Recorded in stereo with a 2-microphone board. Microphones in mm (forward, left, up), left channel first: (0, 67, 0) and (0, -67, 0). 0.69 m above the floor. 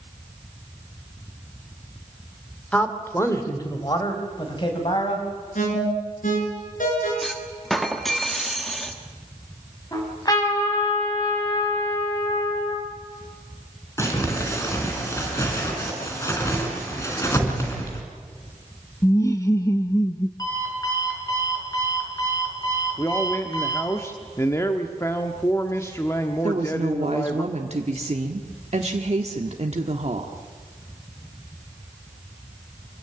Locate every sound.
2.7 s a man speaking: 10° left (ahead or behind), 2 m; by 5.3 s 40° left (ahead or behind), 5.5 m
5.5 s an alarm: 75° left (ahead or behind), 7 m
7.2 s a clunk: centre (ahead or behind), 1.6 m
9.9 s a trumpet: 30° left (ahead or behind), 5 m
14.0 s crumpling: 20° left (ahead or behind), 3 m
19.0 s laughter: 25° left (ahead or behind), 0.6 m
20.4 s an alarm clock: 30° left (ahead or behind), 5 m
23.0 s a man speaking: 20° left (ahead or behind), 1.2 m
26.4 s a woman speaking: 50° right (ahead or behind), 1.5 m